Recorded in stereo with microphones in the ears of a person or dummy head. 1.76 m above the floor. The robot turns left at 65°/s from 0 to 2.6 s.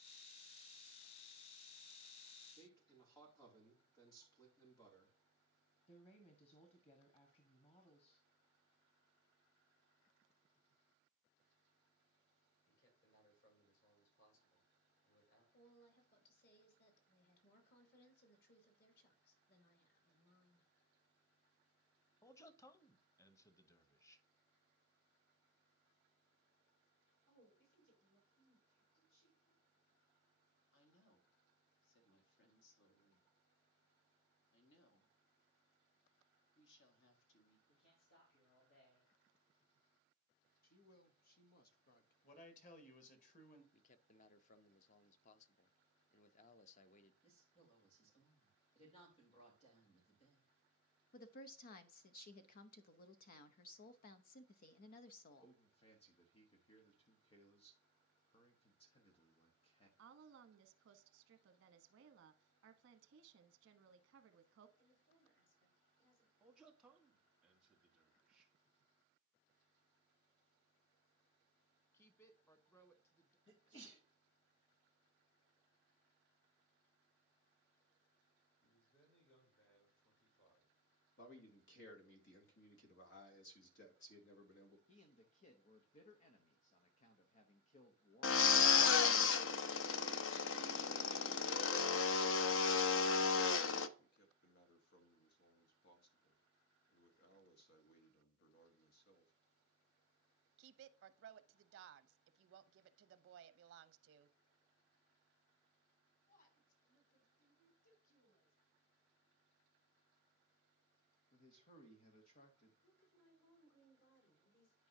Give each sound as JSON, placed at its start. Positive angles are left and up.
{"t": 2.6, "sound": "a man speaking", "side_deg": 15, "distance_m": 2.5}
{"t": 5.9, "sound": "a woman speaking", "side_deg": 35, "distance_m": 1.4}
{"t": 12.7, "sound": "a man speaking", "side_deg": 70, "distance_m": 5.5}
{"t": 15.5, "sound": "a woman speaking", "side_deg": 60, "distance_m": 2.5}
{"t": 22.2, "sound": "a man speaking", "side_deg": 20, "distance_m": 0.9}
{"t": 27.3, "sound": "a woman speaking", "side_deg": 80, "distance_m": 3.5}
{"t": 30.7, "sound": "a woman speaking", "side_deg": 75, "distance_m": 1.8}
{"t": 37.7, "sound": "a man speaking", "side_deg": 90, "distance_m": 4.0}
{"t": 40.6, "sound": "a man speaking", "side_deg": 55, "distance_m": 1.1}
{"t": 42.2, "sound": "a man speaking", "side_deg": 45, "distance_m": 1.7}
{"t": 43.7, "sound": "a man speaking", "side_deg": 45, "distance_m": 0.6}
{"t": 47.2, "sound": "a woman speaking", "side_deg": 35, "distance_m": 3.5}
{"t": 51.1, "sound": "a woman speaking", "side_deg": 55, "distance_m": 0.8}
{"t": 55.4, "sound": "a man speaking", "side_deg": 30, "distance_m": 1.4}
{"t": 60.0, "sound": "a woman speaking", "side_deg": -80, "distance_m": 1.1}
{"t": 64.8, "sound": "a woman speaking", "side_deg": 75, "distance_m": 5.5}
{"t": 66.4, "sound": "a man speaking", "side_deg": 0, "distance_m": 1.5}
{"t": 71.9, "sound": "a woman speaking", "side_deg": 15, "distance_m": 1.1}
{"t": 73.5, "sound": "a sneeze", "side_deg": 40, "distance_m": 2.5}
{"t": 78.6, "sound": "a man speaking", "side_deg": 80, "distance_m": 6.0}
{"t": 81.2, "sound": "a man speaking", "side_deg": 70, "distance_m": 2.0}
{"t": 84.9, "sound": "a man speaking", "side_deg": 45, "distance_m": 0.8}
{"t": 88.2, "sound": "a drill", "side_deg": 80, "distance_m": 0.6}
{"t": 94.0, "sound": "a man speaking", "side_deg": 65, "distance_m": 1.5}
{"t": 100.6, "sound": "a woman speaking", "side_deg": -75, "distance_m": 0.8}
{"t": 106.3, "sound": "a woman speaking", "side_deg": 55, "distance_m": 3.0}
{"t": 111.3, "sound": "a man speaking", "side_deg": 50, "distance_m": 1.9}
{"t": 112.8, "sound": "a woman speaking", "side_deg": 75, "distance_m": 4.5}